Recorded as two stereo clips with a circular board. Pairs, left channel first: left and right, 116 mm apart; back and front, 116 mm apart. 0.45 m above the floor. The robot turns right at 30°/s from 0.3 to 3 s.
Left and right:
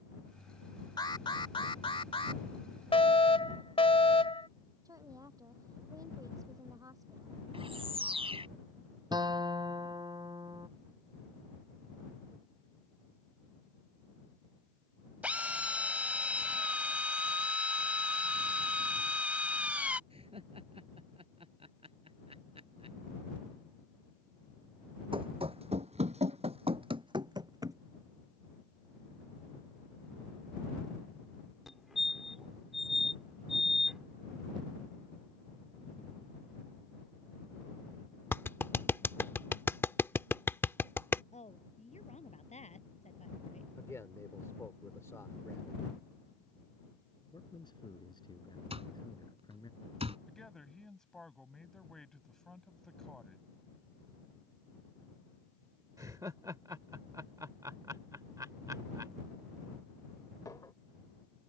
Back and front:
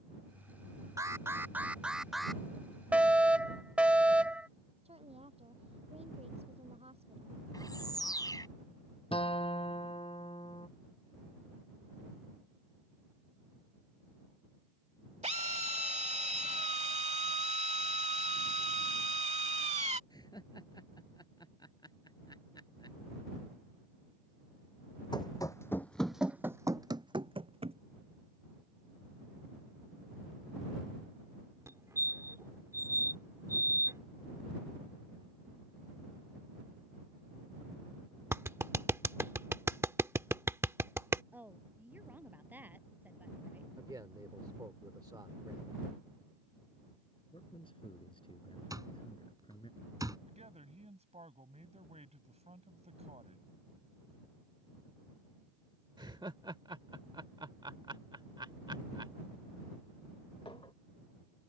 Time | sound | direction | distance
1.0 | an alarm | 55° left | ?
2.9 | a fire alarm | 75° left | ?
4.8 | a woman speaking | 30° right | ?
7.5 | a bird | 125° right | ?
9.1 | a guitar | 145° right | ?
15.2 | a drill | 10° right | ?
20.1 | laughter | 125° right | ?
25.1 | running footsteps | 130° right | ?
31.7 | a fire alarm | 5° right | ?
38.3 | a clap | 40° left | ?
41.3 | a woman speaking | 75° left | ?
43.8 | a man speaking | 35° left | ?
47.3 | a man speaking | 140° left | ?
48.7 | an alarm clock | 60° right | ?
50.3 | a man speaking | 5° left | ?
56.0 | laughter | 35° right | ?
60.5 | a clink | 145° left | ?